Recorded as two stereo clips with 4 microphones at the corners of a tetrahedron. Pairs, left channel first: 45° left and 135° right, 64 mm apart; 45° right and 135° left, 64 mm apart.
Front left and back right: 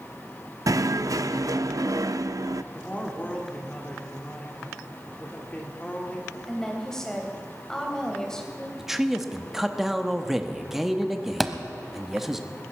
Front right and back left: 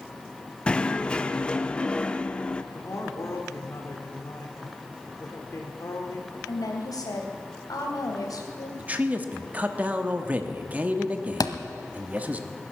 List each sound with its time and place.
0.7 s knocking: 115° right, 0.5 m
2.7 s a man speaking: 20° right, 2 m
6.5 s a woman speaking: 35° right, 3 m
8.8 s a man speaking: 145° left, 1.0 m
11.4 s a thud: 45° right, 1.1 m